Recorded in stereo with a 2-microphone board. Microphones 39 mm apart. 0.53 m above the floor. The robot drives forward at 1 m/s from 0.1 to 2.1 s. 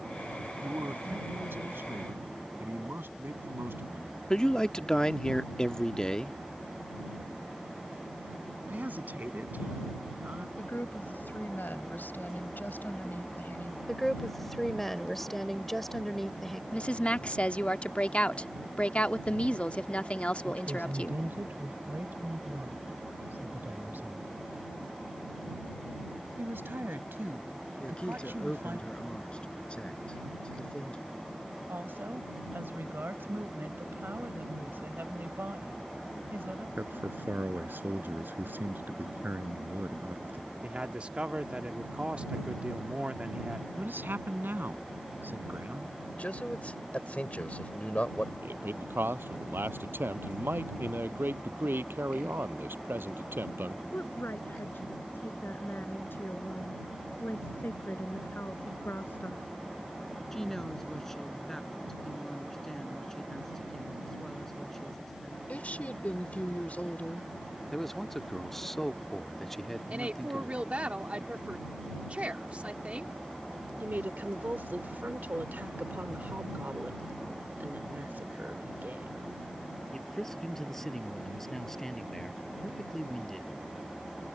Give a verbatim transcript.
You are a few minutes in each day, and you must make the most of them. Would you like to dine here every day? I hesitated. Uh, The group of the three men were standing just underneath the hanging. The group of the three men were standing just underneath the hanging. Missus Mack says you are to break out. Break out with the measles if nothing else will interrupt you. He was tired, too. Nikita opened her arms to protect, to defend her. Also, as regards movement, the power that moves the heavenly body is of a... Except for faraway soldiers who seemed to be carrying wood out of him. He had discovered that it would cost a good deal more than he had... What has happened now? Said Graham. Jesuits at Saint Joseph knew not what it would cost on the last attempt, and might, in a great degree, carry on this present attempt on... What right had you to take that man into your room, like Siegfried in the palace of Graspa? She knows what she is left, and you understand what she has to give, as well as what she has to spend. If she had been a few years older... There was once a girl so poor that she had in nothing to... In a four-wheel battle, I'd prefer chairs, I think. He made a convulsive frontal attack upon the hobgoblin, and the massacre began. He had frisked into the sitting room and was now standing there, perfectly winded.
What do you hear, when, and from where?
0.6 s a man speaking: 75° right (ahead or behind)
4.3 s a man speaking: 20° left (ahead or behind)
8.7 s a woman speaking: 50° right (ahead or behind)
10.6 s a woman speaking: 60° left (ahead or behind)
13.9 s a woman speaking: 5° left (ahead or behind)
16.7 s a woman speaking: 35° left (ahead or behind)
20.4 s a woman speaking: 65° right (ahead or behind)
26.4 s a woman speaking: 75° right (ahead or behind)
27.8 s a man speaking: 25° left (ahead or behind)
31.7 s a woman speaking: 70° right (ahead or behind)
36.8 s a man speaking: 60° right (ahead or behind)
40.6 s a man speaking: 30° right (ahead or behind)
43.7 s a man speaking: 65° right (ahead or behind)
46.1 s a man speaking: 40° left (ahead or behind)
48.4 s a man speaking: 75° right (ahead or behind)
53.9 s a woman speaking: 65° left (ahead or behind)
60.3 s a woman speaking: 10° left (ahead or behind)
65.5 s a woman speaking: 40° left (ahead or behind)
67.7 s a man speaking: 5° left (ahead or behind)
69.9 s a woman speaking: 35° right (ahead or behind)
73.8 s a woman speaking: 55° right (ahead or behind)
79.9 s a man speaking: 10° left (ahead or behind)